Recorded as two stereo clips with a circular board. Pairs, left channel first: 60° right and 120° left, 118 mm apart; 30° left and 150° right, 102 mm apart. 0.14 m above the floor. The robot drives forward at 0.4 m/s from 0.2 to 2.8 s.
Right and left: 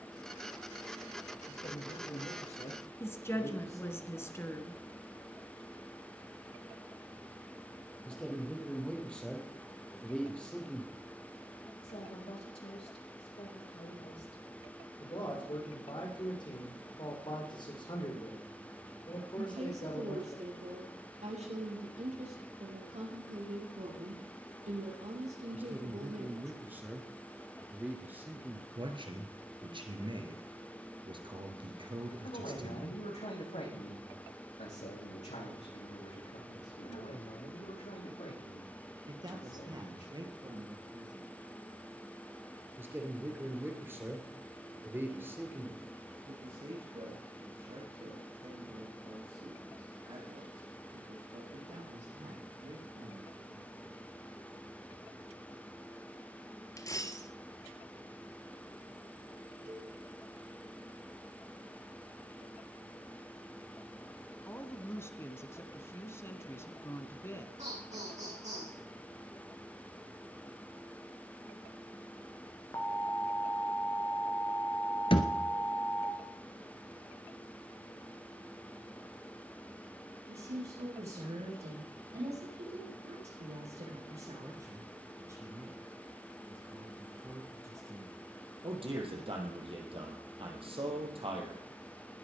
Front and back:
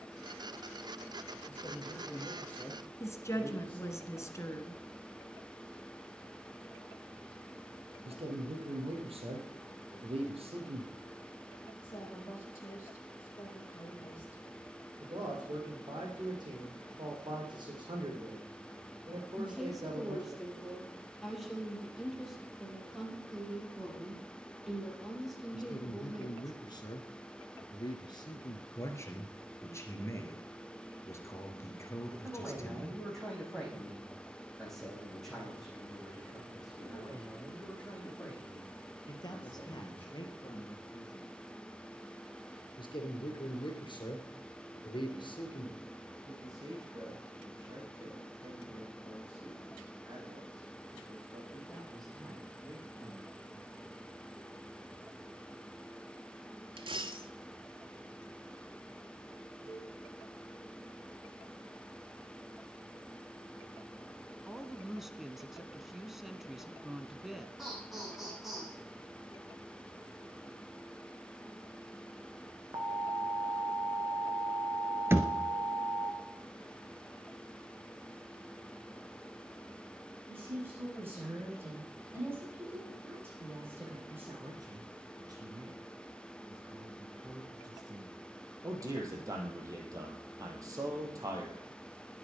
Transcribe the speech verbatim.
His judgment was disturbed. Is dat in Hebrew negen read seeking? It's uh, multitudes, spoken context. God working five thirteen, called five to six hundred million. And of course, it's seven I show you interest in a complicated woman in your unspeakable way. Read the seeking collection which he made was called the Code of Testament. You were trying to frighten me. That's it. You were trying to That was not straight from the He's getting weaker and weaker, sir. But he was seeking. He perceives God. It's right there. Telling you what God is seeking. That was not straight from the All the blueskins except a few sentries have gone to bed. Reserved and, and as if he didn't want to be asked about himself. Oh dear, said Daniel when he had done. I'm so tired.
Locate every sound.
1.5 s a man speaking: 40° right, 5 m; by 4.0 s 45° right, 4.5 m
3.0 s a woman speaking: 10° right, 1.9 m
8.1 s a man speaking: 140° right, 4 m
11.8 s a woman speaking: 30° right, 4.5 m
15.0 s a man speaking: 110° right, 6 m
19.4 s a woman speaking: 120° left, 4 m
25.5 s a man speaking: 50° left, 1.9 m
28.8 s a man speaking: 85° left, 2.5 m
32.2 s a man speaking: 60° right, 9.5 m
36.8 s a man speaking: 40° right, 8 m
39.1 s a man speaking: 70° left, 2.5 m
42.8 s a man speaking: 50° left, 3 m
46.2 s a man speaking: 160° left, 7 m
51.5 s a man speaking: 115° left, 6.5 m
56.8 s a dropped coin: 120° right, 0.8 m
59.7 s a cowbell: straight behind, 6 m
64.4 s a woman speaking: 70° right, 1.1 m
67.6 s laughter: 120° left, 8.5 m
72.7 s an alarm: 115° right, 1.3 m
75.1 s a thud: 90° right, 1.2 m
80.3 s a woman speaking: 140° left, 7.5 m
84.4 s a man speaking: 175° left, 2.5 m
88.6 s a man speaking: 155° left, 3.5 m